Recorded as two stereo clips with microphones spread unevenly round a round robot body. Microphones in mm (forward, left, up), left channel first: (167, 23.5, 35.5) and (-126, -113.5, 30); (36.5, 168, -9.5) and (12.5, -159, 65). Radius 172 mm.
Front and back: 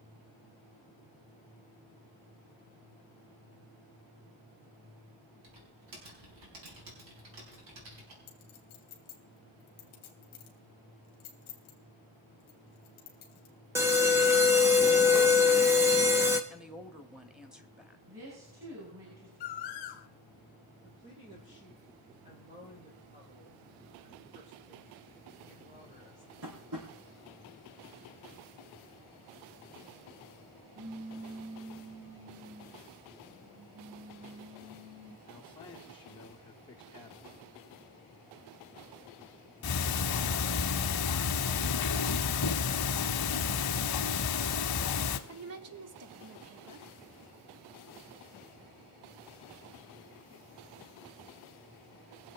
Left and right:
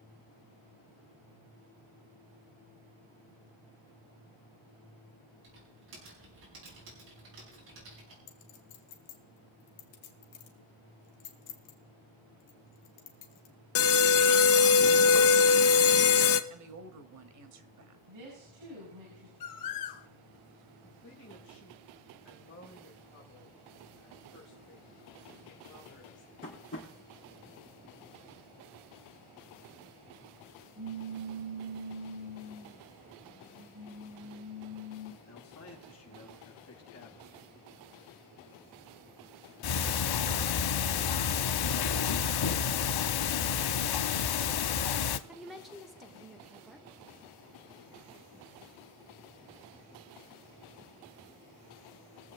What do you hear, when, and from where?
5.4 s typing on a keyboard: 150° right, 4.5 m
8.3 s a clink: 80° left, 2.5 m
13.8 s an alarm: 125° left, 0.7 m
16.5 s a woman speaking: 70° right, 1.4 m
18.1 s a woman speaking: 105° right, 6 m
19.4 s a bird: 55° left, 0.8 m
20.8 s a woman speaking: 135° left, 2.5 m
26.4 s tapping: 155° left, 4.5 m
30.8 s a pop: 170° right, 1.9 m
35.2 s a man speaking: 100° left, 1.5 m
39.6 s ticking: 60° left, 0.7 m
45.3 s a woman speaking: 170° left, 1.1 m